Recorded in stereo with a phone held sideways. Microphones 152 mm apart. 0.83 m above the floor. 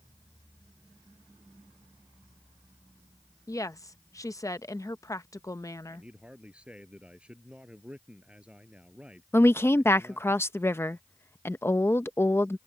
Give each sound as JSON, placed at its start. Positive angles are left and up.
{"t": 3.5, "sound": "a woman speaking", "side_deg": 25}
{"t": 5.9, "sound": "a man speaking", "side_deg": -5}
{"t": 9.3, "sound": "a woman speaking", "side_deg": 15}